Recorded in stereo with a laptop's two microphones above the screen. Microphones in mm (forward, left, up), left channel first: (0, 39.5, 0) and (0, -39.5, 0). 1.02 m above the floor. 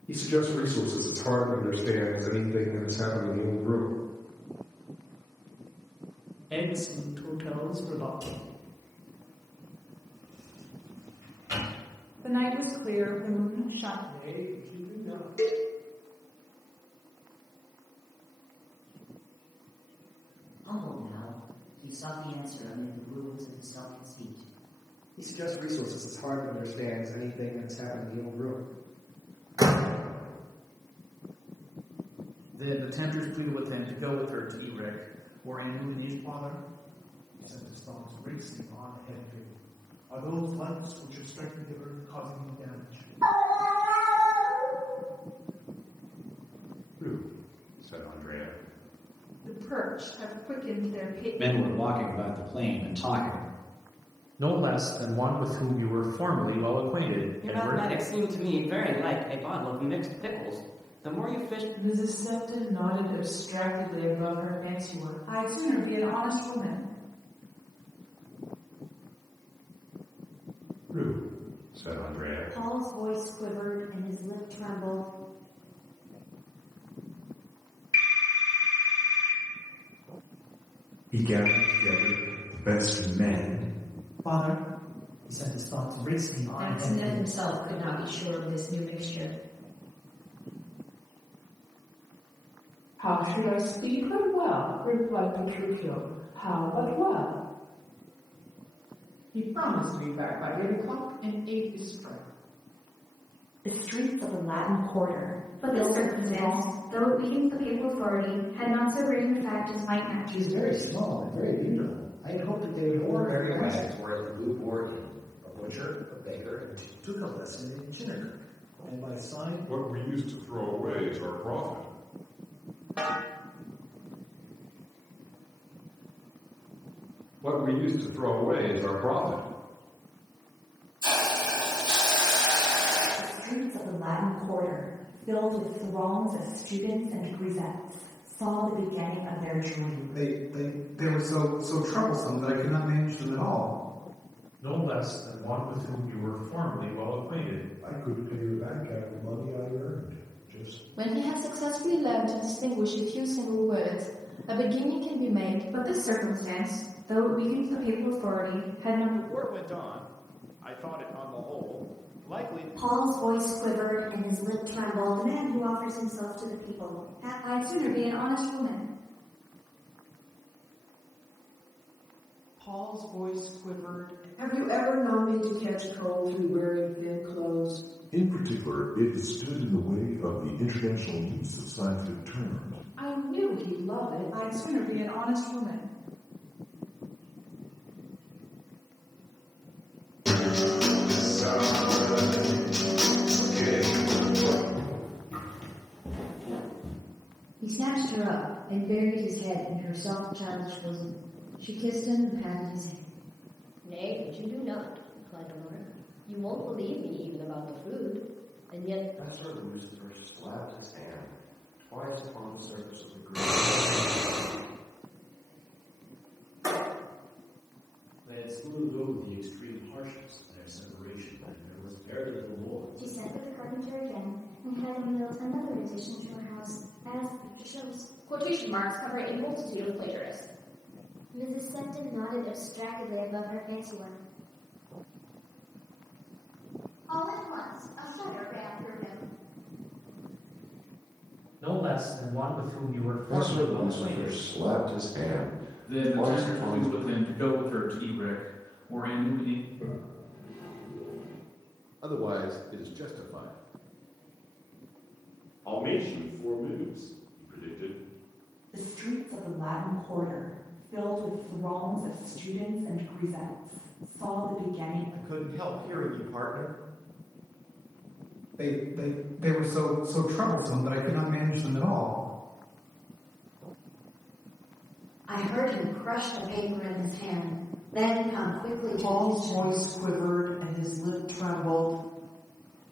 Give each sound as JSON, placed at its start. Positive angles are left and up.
{"t": 0.1, "sound": "a man speaking", "side_deg": 25, "distance_m": 0.8}
{"t": 6.5, "sound": "a woman speaking", "side_deg": -5, "distance_m": 0.6}
{"t": 8.2, "sound": "a drawer", "side_deg": -55, "distance_m": 1.5}
{"t": 12.2, "sound": "a woman speaking", "side_deg": -25, "distance_m": 0.6}
{"t": 14.0, "sound": "a woman speaking", "side_deg": -65, "distance_m": 1.8}
{"t": 15.4, "sound": "a cowbell", "side_deg": 40, "distance_m": 0.9}
{"t": 20.6, "sound": "a man speaking", "side_deg": 55, "distance_m": 1.5}
{"t": 25.2, "sound": "a man speaking", "side_deg": 50, "distance_m": 0.9}
{"t": 29.6, "sound": "a door slam", "side_deg": -50, "distance_m": 0.6}
{"t": 32.6, "sound": "a man speaking", "side_deg": -45, "distance_m": 0.6}
{"t": 36.2, "sound": "a man speaking", "side_deg": -20, "distance_m": 1.4}
{"t": 43.2, "sound": "a scream", "side_deg": -60, "distance_m": 1.9}
{"t": 47.0, "sound": "a man speaking", "side_deg": 50, "distance_m": 0.6}
{"t": 49.5, "sound": "a woman speaking", "side_deg": 0, "distance_m": 0.8}
{"t": 51.4, "sound": "a man speaking", "side_deg": 10, "distance_m": 0.9}
{"t": 54.4, "sound": "a man speaking", "side_deg": -50, "distance_m": 0.5}
{"t": 57.4, "sound": "a man speaking", "side_deg": -5, "distance_m": 0.6}
{"t": 61.8, "sound": "a woman speaking", "side_deg": -65, "distance_m": 1.8}
{"t": 65.3, "sound": "a woman speaking", "side_deg": 65, "distance_m": 1.3}
{"t": 70.9, "sound": "a man speaking", "side_deg": -60, "distance_m": 1.0}
{"t": 72.5, "sound": "a woman speaking", "side_deg": 45, "distance_m": 0.6}
{"t": 77.9, "sound": "a phone ringing", "side_deg": -50, "distance_m": 1.2}
{"t": 81.1, "sound": "a man speaking", "side_deg": -25, "distance_m": 0.9}
{"t": 84.2, "sound": "a man speaking", "side_deg": 45, "distance_m": 0.8}
{"t": 86.6, "sound": "a woman speaking", "side_deg": -60, "distance_m": 1.8}
{"t": 93.0, "sound": "a woman speaking", "side_deg": 65, "distance_m": 1.5}
{"t": 99.3, "sound": "a woman speaking", "side_deg": -70, "distance_m": 1.1}
{"t": 103.7, "sound": "a woman speaking", "side_deg": 15, "distance_m": 0.7}
{"t": 105.6, "sound": "a woman speaking", "side_deg": 20, "distance_m": 1.5}
{"t": 110.3, "sound": "a man speaking", "side_deg": 55, "distance_m": 1.6}
{"t": 113.0, "sound": "a man speaking", "side_deg": -55, "distance_m": 1.7}
{"t": 116.9, "sound": "a man speaking", "side_deg": -35, "distance_m": 1.1}
{"t": 119.7, "sound": "a man speaking", "side_deg": -5, "distance_m": 0.6}
{"t": 123.0, "sound": "a snare drum", "side_deg": -15, "distance_m": 1.1}
{"t": 127.4, "sound": "a man speaking", "side_deg": -15, "distance_m": 0.9}
{"t": 131.0, "sound": "a hiss", "side_deg": -80, "distance_m": 1.5}
{"t": 133.2, "sound": "a woman speaking", "side_deg": -30, "distance_m": 1.0}
{"t": 140.1, "sound": "a man speaking", "side_deg": 10, "distance_m": 1.6}
{"t": 144.6, "sound": "a man speaking", "side_deg": 55, "distance_m": 1.2}
{"t": 147.8, "sound": "a man speaking", "side_deg": -60, "distance_m": 1.9}
{"t": 151.0, "sound": "a woman speaking", "side_deg": -60, "distance_m": 0.6}
{"t": 155.7, "sound": "a woman speaking", "side_deg": -55, "distance_m": 1.2}
{"t": 159.1, "sound": "a man speaking", "side_deg": 5, "distance_m": 0.5}
{"t": 162.8, "sound": "a woman speaking", "side_deg": -65, "distance_m": 1.9}
{"t": 165.2, "sound": "a woman speaking", "side_deg": -45, "distance_m": 2.0}
{"t": 167.4, "sound": "a woman speaking", "side_deg": -65, "distance_m": 0.8}
{"t": 172.6, "sound": "a woman speaking", "side_deg": 10, "distance_m": 0.6}
{"t": 174.4, "sound": "a woman speaking", "side_deg": 60, "distance_m": 1.6}
{"t": 178.1, "sound": "a man speaking", "side_deg": 40, "distance_m": 0.9}
{"t": 183.0, "sound": "a woman speaking", "side_deg": 55, "distance_m": 0.6}
{"t": 184.3, "sound": "a woman speaking", "side_deg": -50, "distance_m": 0.9}
{"t": 190.2, "sound": "a guitar", "side_deg": 5, "distance_m": 0.9}
{"t": 194.7, "sound": "footsteps", "side_deg": 20, "distance_m": 1.2}
{"t": 197.6, "sound": "a woman speaking", "side_deg": -50, "distance_m": 0.8}
{"t": 203.8, "sound": "a woman speaking", "side_deg": -10, "distance_m": 0.6}
{"t": 209.2, "sound": "a man speaking", "side_deg": 25, "distance_m": 1.0}
{"t": 213.3, "sound": "snoring", "side_deg": -5, "distance_m": 1.0}
{"t": 216.6, "sound": "a thud", "side_deg": -45, "distance_m": 1.1}
{"t": 218.2, "sound": "a man speaking", "side_deg": 60, "distance_m": 1.5}
{"t": 223.0, "sound": "a woman speaking", "side_deg": -55, "distance_m": 1.7}
{"t": 228.3, "sound": "a woman speaking", "side_deg": 60, "distance_m": 1.1}
{"t": 231.3, "sound": "a woman speaking", "side_deg": -60, "distance_m": 0.9}
{"t": 237.1, "sound": "a woman speaking", "side_deg": 45, "distance_m": 1.2}
{"t": 241.6, "sound": "a man speaking", "side_deg": -40, "distance_m": 1.4}
{"t": 243.3, "sound": "a man speaking", "side_deg": -60, "distance_m": 0.8}
{"t": 245.9, "sound": "a man speaking", "side_deg": 30, "distance_m": 1.2}
{"t": 249.7, "sound": "a toilet flushing", "side_deg": 50, "distance_m": 1.2}
{"t": 252.0, "sound": "a man speaking", "side_deg": -60, "distance_m": 0.5}
{"t": 255.7, "sound": "a man speaking", "side_deg": 40, "distance_m": 1.1}
{"t": 258.7, "sound": "a woman speaking", "side_deg": -50, "distance_m": 1.1}
{"t": 265.1, "sound": "a man speaking", "side_deg": -65, "distance_m": 0.6}
{"t": 268.6, "sound": "a man speaking", "side_deg": -30, "distance_m": 1.4}
{"t": 275.3, "sound": "a woman speaking", "side_deg": 15, "distance_m": 1.5}
{"t": 278.9, "sound": "a woman speaking", "side_deg": 60, "distance_m": 1.4}